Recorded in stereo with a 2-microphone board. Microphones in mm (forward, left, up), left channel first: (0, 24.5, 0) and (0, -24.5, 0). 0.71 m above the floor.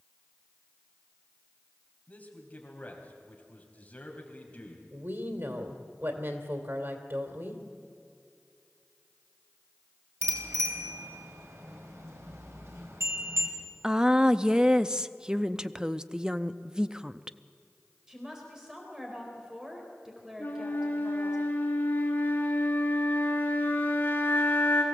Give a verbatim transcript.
This would give a rest which was deservedly due. We know what menfolk are like, don't we? Ah, yes, here interposed the young Vicomte. She must be somewhere about the fort, declared Captain Carleton.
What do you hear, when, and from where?
2.1 s a man speaking: 30° left (ahead or behind), 3.5 m
4.9 s a woman speaking: 55° right (ahead or behind), 2.5 m
10.2 s a bicycle bell: 70° right (ahead or behind), 3 m
13.8 s a woman speaking: 15° right (ahead or behind), 0.5 m
18.1 s a woman speaking: 10° right (ahead or behind), 4 m
20.4 s a flute: 40° left (ahead or behind), 3.5 m